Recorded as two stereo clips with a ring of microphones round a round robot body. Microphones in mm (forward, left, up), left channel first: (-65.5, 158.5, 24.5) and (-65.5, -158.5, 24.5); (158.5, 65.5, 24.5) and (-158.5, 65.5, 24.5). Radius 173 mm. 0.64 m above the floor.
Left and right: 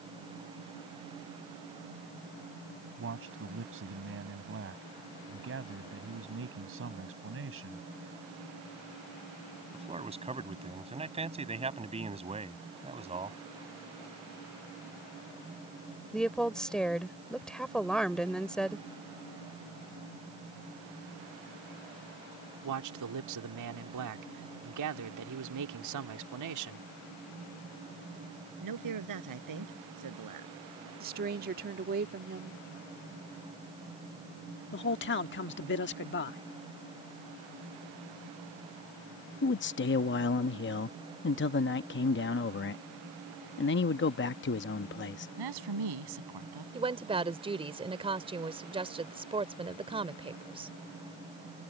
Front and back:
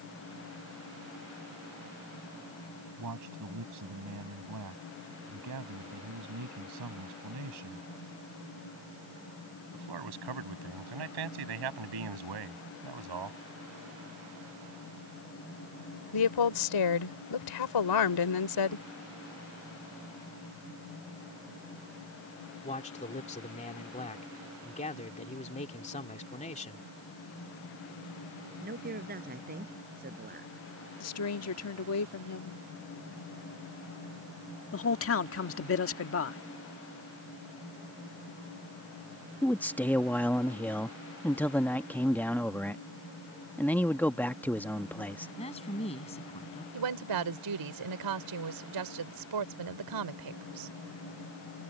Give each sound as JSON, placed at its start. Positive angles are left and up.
{"t": 3.0, "sound": "a man speaking", "azimuth_deg": -140}
{"t": 9.7, "sound": "a man speaking", "azimuth_deg": -160}
{"t": 16.1, "sound": "a woman speaking", "azimuth_deg": 0}
{"t": 22.6, "sound": "a man speaking", "azimuth_deg": -65}
{"t": 28.6, "sound": "a man speaking", "azimuth_deg": -115}
{"t": 31.0, "sound": "a woman speaking", "azimuth_deg": -30}
{"t": 34.7, "sound": "a man speaking", "azimuth_deg": 40}
{"t": 39.4, "sound": "a man speaking", "azimuth_deg": 80}
{"t": 45.4, "sound": "a woman speaking", "azimuth_deg": -75}
{"t": 46.7, "sound": "a woman speaking", "azimuth_deg": -160}